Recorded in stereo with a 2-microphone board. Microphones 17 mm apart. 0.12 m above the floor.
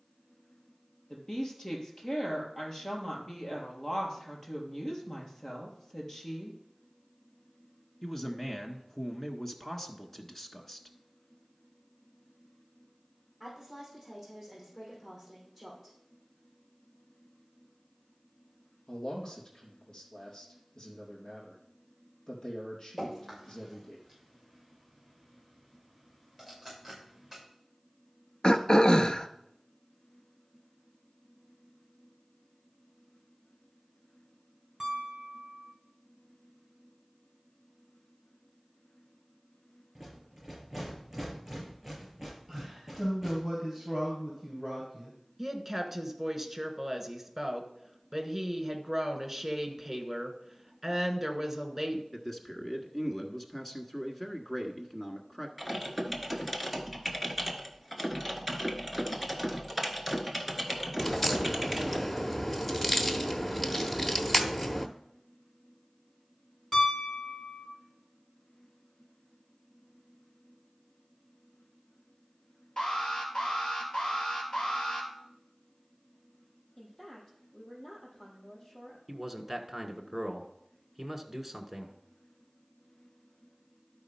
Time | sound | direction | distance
1.1 | a woman speaking | 30° left (ahead or behind) | 3 m
8.0 | a man speaking | 20° left (ahead or behind) | 1.2 m
13.4 | a woman speaking | centre (ahead or behind) | 5 m
18.9 | a man speaking | 40° left (ahead or behind) | 3 m
23.0 | dripping | 5° right (ahead or behind) | 5.5 m
28.4 | throat clearing | 50° left (ahead or behind) | 0.7 m
34.8 | a piano | 40° right (ahead or behind) | 1.4 m
40.0 | a rattle | 25° right (ahead or behind) | 5.5 m
42.5 | a man speaking | 15° right (ahead or behind) | 2.5 m
45.4 | a woman speaking | 15° right (ahead or behind) | 1.3 m
52.1 | a man speaking | 20° left (ahead or behind) | 1.2 m
55.6 | typing on a keyboard | 5° left (ahead or behind) | 1.1 m
61.0 | a crack | 20° left (ahead or behind) | 0.9 m
66.7 | a piano | 15° left (ahead or behind) | 5 m
72.8 | an alarm | 40° left (ahead or behind) | 3 m
76.8 | a woman speaking | 15° left (ahead or behind) | 4.5 m
79.1 | a man speaking | 10° right (ahead or behind) | 1.1 m